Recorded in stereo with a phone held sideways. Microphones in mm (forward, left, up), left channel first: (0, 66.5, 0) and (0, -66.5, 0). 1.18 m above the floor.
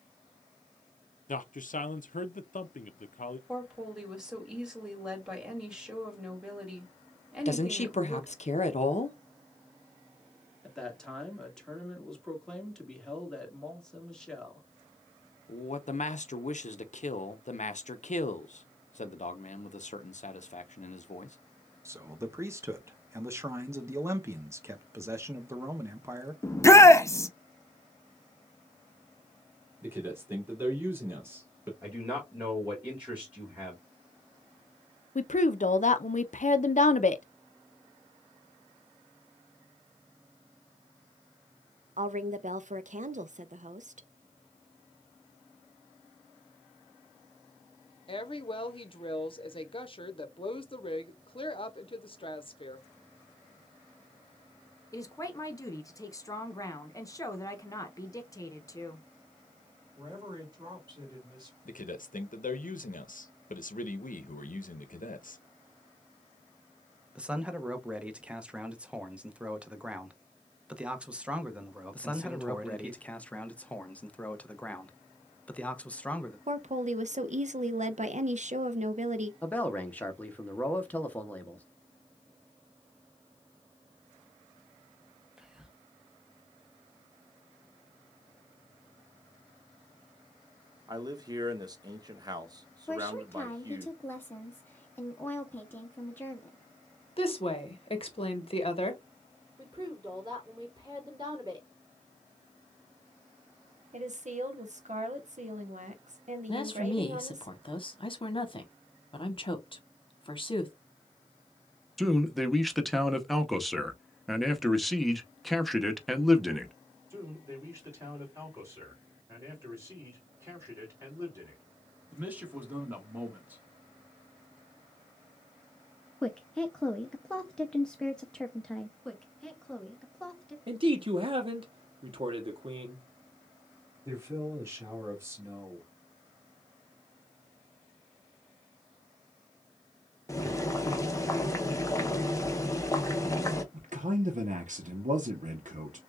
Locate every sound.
1.3 s a man speaking: 75° left (ahead or behind), 0.5 m
3.5 s a woman speaking: 5° right (ahead or behind), 2 m
7.5 s a woman speaking: 55° left (ahead or behind), 0.7 m
10.6 s a man speaking: 5° left (ahead or behind), 1.7 m
15.5 s a man speaking: 60° left (ahead or behind), 0.6 m
21.9 s a man speaking: 20° right (ahead or behind), 0.7 m
26.4 s a shout: 20° left (ahead or behind), 0.6 m
29.8 s a man speaking: 15° right (ahead or behind), 2 m
31.8 s a man speaking: 10° right (ahead or behind), 1.6 m
35.1 s a woman speaking: 65° left (ahead or behind), 0.5 m
42.0 s a woman speaking: 65° right (ahead or behind), 0.5 m
48.1 s a woman speaking: 40° left (ahead or behind), 0.8 m
54.9 s a woman speaking: 25° left (ahead or behind), 0.8 m
60.0 s a man speaking: 30° right (ahead or behind), 3 m
61.6 s a man speaking: 80° left, 0.8 m
67.2 s a man speaking: 10° right (ahead or behind), 0.6 m
71.9 s a man speaking: 10° left (ahead or behind), 0.6 m
76.5 s a woman speaking: 60° right (ahead or behind), 0.6 m
79.4 s a man speaking: 10° left (ahead or behind), 0.7 m
85.4 s whispering: 5° right (ahead or behind), 0.6 m
90.9 s a man speaking: 30° right (ahead or behind), 0.8 m
92.9 s a woman speaking: 15° left (ahead or behind), 0.7 m
97.2 s a woman speaking: 45° left (ahead or behind), 1.2 m
99.6 s a woman speaking: 30° right (ahead or behind), 3 m
103.9 s a woman speaking: 60° right (ahead or behind), 1.1 m
106.5 s a woman speaking: 40° left (ahead or behind), 1.0 m
112.0 s a man speaking: centre (ahead or behind), 0.7 m
117.1 s a man speaking: 20° right (ahead or behind), 3 m
122.1 s a man speaking: 10° right (ahead or behind), 1.5 m
126.2 s a woman speaking: 5° left (ahead or behind), 0.5 m
129.1 s a woman speaking: 5° left (ahead or behind), 1.1 m
130.7 s a man speaking: 40° right (ahead or behind), 0.8 m
134.1 s a man speaking: 20° right (ahead or behind), 2.5 m
140.3 s boiling: 25° left (ahead or behind), 0.7 m
143.7 s a man speaking: 65° right (ahead or behind), 0.7 m